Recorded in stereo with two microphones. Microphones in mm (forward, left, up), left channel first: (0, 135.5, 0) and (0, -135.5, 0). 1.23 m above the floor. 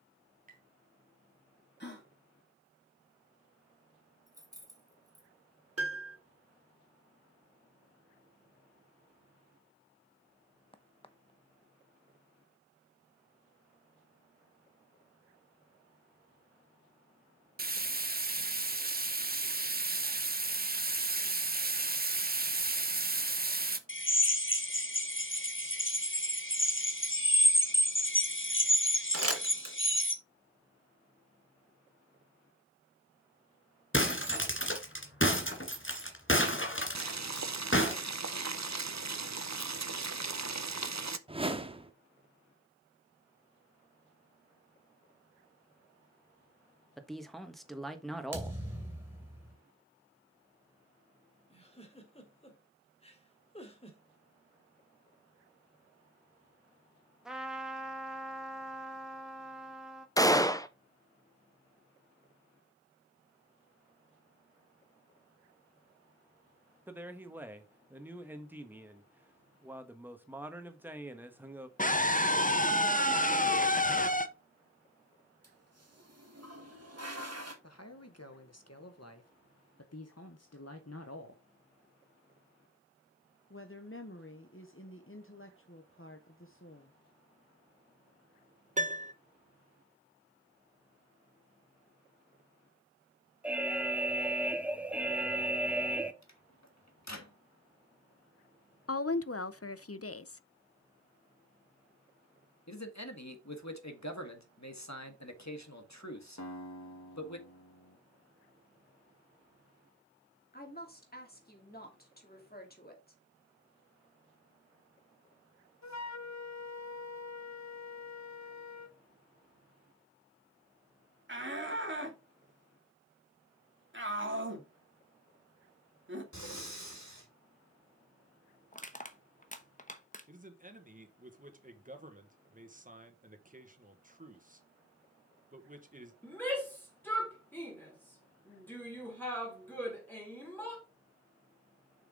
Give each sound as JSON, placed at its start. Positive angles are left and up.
{"t": 0.5, "sound": "tapping", "side_deg": -30, "distance_m": 3.0}
{"t": 1.8, "sound": "a gasp", "side_deg": 40, "distance_m": 3.0}
{"t": 4.3, "sound": "keys jangling", "side_deg": -15, "distance_m": 1.9}
{"t": 5.8, "sound": "a piano", "side_deg": -60, "distance_m": 2.5}
{"t": 10.7, "sound": "a crack", "side_deg": 20, "distance_m": 0.7}
{"t": 17.6, "sound": "frying", "side_deg": -35, "distance_m": 0.7}
{"t": 23.9, "sound": "a drill", "side_deg": 45, "distance_m": 1.0}
{"t": 29.1, "sound": "crumpling", "side_deg": -60, "distance_m": 3.0}
{"t": 33.9, "sound": "breaking glass", "side_deg": 50, "distance_m": 1.7}
{"t": 37.0, "sound": "boiling", "side_deg": -80, "distance_m": 0.7}
{"t": 41.3, "sound": "a whoosh", "side_deg": -20, "distance_m": 0.7}
{"t": 47.0, "sound": "a man speaking", "side_deg": 0, "distance_m": 1.3}
{"t": 48.3, "sound": "a thud", "side_deg": -10, "distance_m": 2.5}
{"t": 51.5, "sound": "a giggle", "side_deg": 20, "distance_m": 1.7}
{"t": 57.2, "sound": "a trumpet", "side_deg": 0, "distance_m": 1.1}
{"t": 60.2, "sound": "a gunshot", "side_deg": 15, "distance_m": 0.7}
{"t": 66.9, "sound": "a man speaking", "side_deg": -5, "distance_m": 1.2}
{"t": 71.8, "sound": "a scream", "side_deg": 30, "distance_m": 0.7}
{"t": 75.4, "sound": "a toilet flushing", "side_deg": -65, "distance_m": 2.0}
{"t": 77.6, "sound": "a man speaking", "side_deg": 65, "distance_m": 1.4}
{"t": 79.8, "sound": "a man speaking", "side_deg": 65, "distance_m": 0.9}
{"t": 83.5, "sound": "a woman speaking", "side_deg": 50, "distance_m": 0.9}
{"t": 88.8, "sound": "a piano", "side_deg": -25, "distance_m": 0.7}
{"t": 93.4, "sound": "an alarm", "side_deg": -5, "distance_m": 0.8}
{"t": 96.2, "sound": "a microwave", "side_deg": 80, "distance_m": 1.5}
{"t": 98.9, "sound": "a woman speaking", "side_deg": 60, "distance_m": 0.5}
{"t": 102.7, "sound": "a man speaking", "side_deg": 80, "distance_m": 1.7}
{"t": 106.4, "sound": "a guitar", "side_deg": 85, "distance_m": 1.4}
{"t": 110.5, "sound": "a woman speaking", "side_deg": 35, "distance_m": 2.5}
{"t": 115.8, "sound": "a flute", "side_deg": 85, "distance_m": 0.7}
{"t": 121.3, "sound": "a shout", "side_deg": -45, "distance_m": 2.5}
{"t": 126.3, "sound": "breathing", "side_deg": 85, "distance_m": 4.0}
{"t": 128.7, "sound": "crushing", "side_deg": 30, "distance_m": 0.9}
{"t": 130.3, "sound": "a man speaking", "side_deg": -30, "distance_m": 1.4}
{"t": 136.2, "sound": "a shout", "side_deg": 10, "distance_m": 3.5}